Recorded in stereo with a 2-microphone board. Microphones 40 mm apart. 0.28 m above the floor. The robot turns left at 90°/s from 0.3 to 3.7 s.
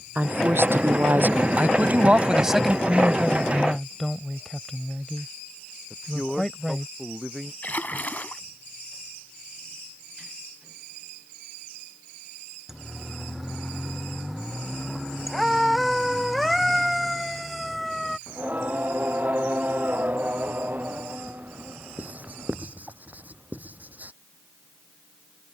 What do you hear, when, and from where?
0.1 s a woman speaking: 40° right; by 1.5 s 145° right
1.6 s a man speaking: 75° right; by 2.8 s 175° left
2.9 s a woman speaking: 15° right (ahead or behind); by 6.9 s 15° left (ahead or behind)
5.9 s a man speaking: 10° right (ahead or behind)
7.6 s a splash: 45° left (ahead or behind)
12.7 s a siren: 10° right (ahead or behind); by 18.2 s centre (ahead or behind)
18.3 s singing: 45° right (ahead or behind)
22.0 s writing: 45° right (ahead or behind)